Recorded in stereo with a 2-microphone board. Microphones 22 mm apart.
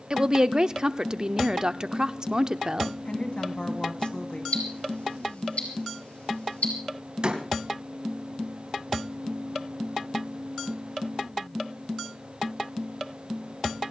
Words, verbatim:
It will be a great comfort to be nearer Doctor Crofts, won't it, Belle? Henry Dunbar walked slowly.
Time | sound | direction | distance
0.1 | a woman speaking | 30° right (ahead or behind) | 0.7 m
3.0 | a woman speaking | 60° left (ahead or behind) | 3.5 m
4.5 | ticking | 80° left | 4.5 m
7.2 | a door slam | 50° right (ahead or behind) | 2.5 m